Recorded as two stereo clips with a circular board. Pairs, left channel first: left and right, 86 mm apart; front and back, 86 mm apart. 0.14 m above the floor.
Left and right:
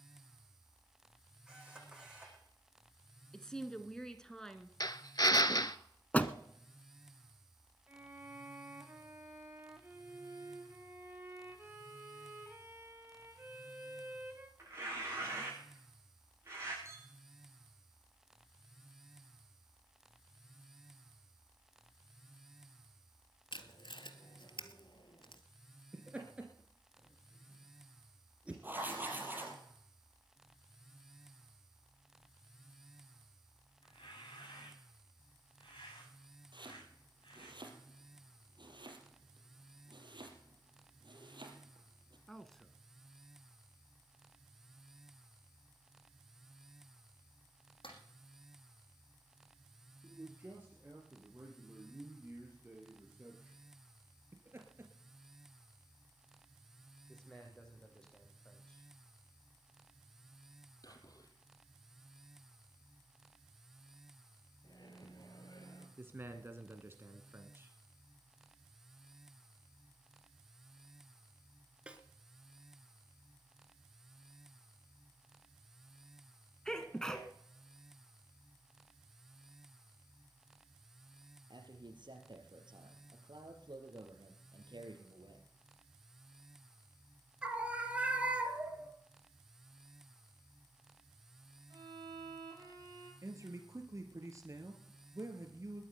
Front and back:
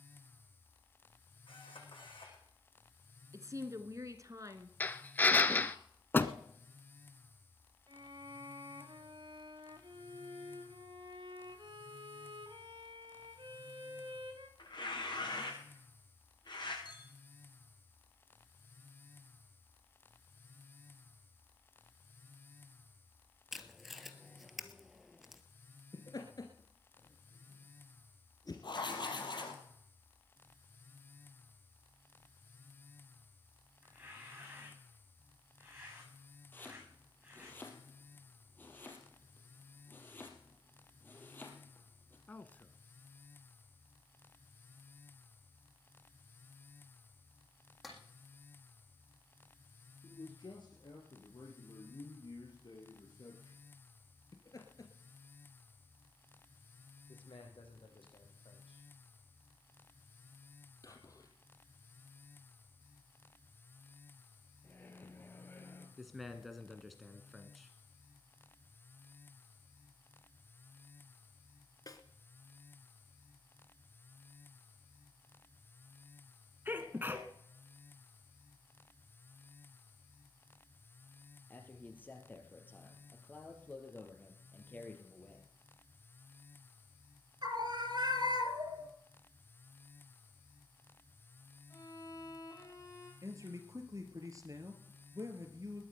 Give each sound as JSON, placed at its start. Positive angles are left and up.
{"t": 1.5, "sound": "a camera shutter", "azimuth_deg": -10, "distance_m": 9.0}
{"t": 3.3, "sound": "a woman speaking", "azimuth_deg": 170, "distance_m": 1.5}
{"t": 4.8, "sound": "a drill", "azimuth_deg": 65, "distance_m": 0.8}
{"t": 6.1, "sound": "a door slam", "azimuth_deg": 35, "distance_m": 1.0}
{"t": 7.9, "sound": "a violin", "azimuth_deg": -160, "distance_m": 3.5}
{"t": 14.6, "sound": "tearing paper", "azimuth_deg": -30, "distance_m": 7.5}
{"t": 16.9, "sound": "a clink", "azimuth_deg": -30, "distance_m": 4.5}
{"t": 23.5, "sound": "tape being pulled", "azimuth_deg": 90, "distance_m": 1.3}
{"t": 25.9, "sound": "laughter", "azimuth_deg": -20, "distance_m": 1.8}
{"t": 28.6, "sound": "writing", "azimuth_deg": -25, "distance_m": 3.5}
{"t": 33.8, "sound": "tearing paper", "azimuth_deg": 110, "distance_m": 9.5}
{"t": 36.5, "sound": "chopping", "azimuth_deg": -70, "distance_m": 3.5}
{"t": 42.3, "sound": "a man speaking", "azimuth_deg": 10, "distance_m": 1.0}
{"t": 47.8, "sound": "a clap", "azimuth_deg": 90, "distance_m": 6.0}
{"t": 50.0, "sound": "a man speaking", "azimuth_deg": -25, "distance_m": 3.5}
{"t": 54.3, "sound": "laughter", "azimuth_deg": -35, "distance_m": 2.0}
{"t": 57.1, "sound": "a man speaking", "azimuth_deg": 10, "distance_m": 5.5}
{"t": 60.8, "sound": "whispering", "azimuth_deg": 45, "distance_m": 4.5}
{"t": 64.6, "sound": "a microwave", "azimuth_deg": 65, "distance_m": 2.5}
{"t": 66.0, "sound": "a man speaking", "azimuth_deg": -90, "distance_m": 1.3}
{"t": 71.9, "sound": "a snare drum", "azimuth_deg": -15, "distance_m": 1.6}
{"t": 76.7, "sound": "a sneeze", "azimuth_deg": 165, "distance_m": 1.1}
{"t": 81.5, "sound": "a man speaking", "azimuth_deg": -70, "distance_m": 3.5}
{"t": 87.4, "sound": "a scream", "azimuth_deg": -165, "distance_m": 3.0}
{"t": 91.7, "sound": "a violin", "azimuth_deg": -45, "distance_m": 5.0}
{"t": 93.2, "sound": "a man speaking", "azimuth_deg": -140, "distance_m": 2.0}